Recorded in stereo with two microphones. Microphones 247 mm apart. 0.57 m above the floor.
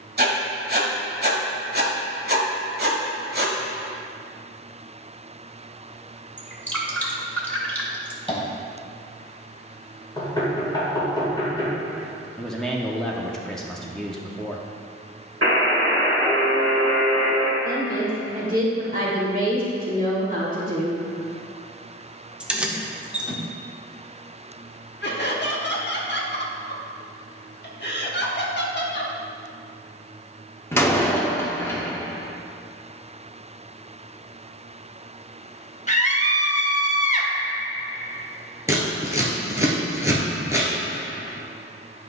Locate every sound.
0.2 s writing: 40° right (ahead or behind), 1.2 m
6.4 s dripping: 5° left (ahead or behind), 1.3 m
8.3 s tapping: 20° left (ahead or behind), 1.6 m
10.2 s knocking: 15° left (ahead or behind), 2 m
12.4 s a man speaking: centre (ahead or behind), 0.6 m
15.4 s a buzzer: 60° right (ahead or behind), 2.5 m
17.6 s a woman speaking: 35° right (ahead or behind), 2 m
22.4 s keys jangling: 5° right (ahead or behind), 0.8 m
25.0 s laughter: 45° left (ahead or behind), 1.2 m
30.7 s a door slam: 10° left (ahead or behind), 1.0 m
35.9 s a scream: 30° left (ahead or behind), 1.0 m
38.7 s scissors: 10° right (ahead or behind), 1.7 m